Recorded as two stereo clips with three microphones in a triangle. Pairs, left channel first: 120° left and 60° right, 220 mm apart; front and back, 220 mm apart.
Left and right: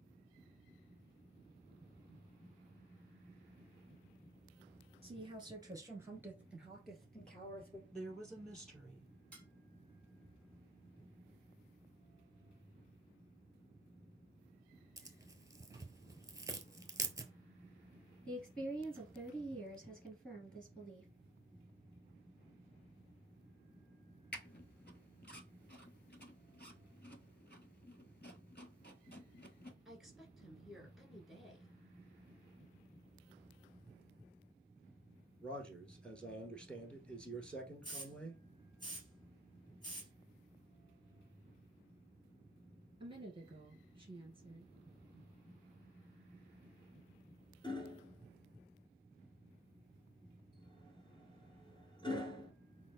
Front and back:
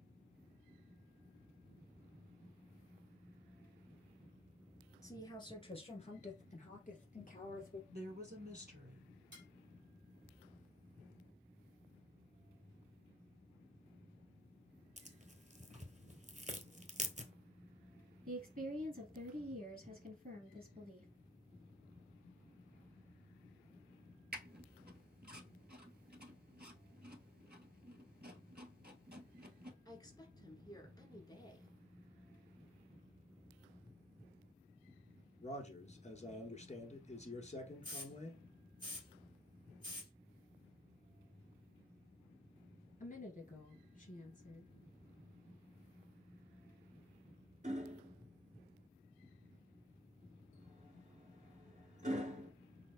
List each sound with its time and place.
5.0 s a woman speaking: 55° right, 1.2 m; by 7.8 s 40° left, 1.8 m
7.9 s a woman speaking: 155° right, 2 m
9.3 s dishes clattering: 155° right, 2 m
15.0 s tearing paper: 135° right, 0.7 m
18.3 s a woman speaking: 155° right, 2 m
24.3 s a squeak: 150° left, 0.7 m
29.9 s a woman speaking: 25° left, 1.4 m
35.4 s a man speaking: 35° left, 1.4 m
37.8 s a hiss: 60° left, 2 m
43.0 s a woman speaking: 10° right, 1.5 m
47.6 s hammering: 170° left, 1.0 m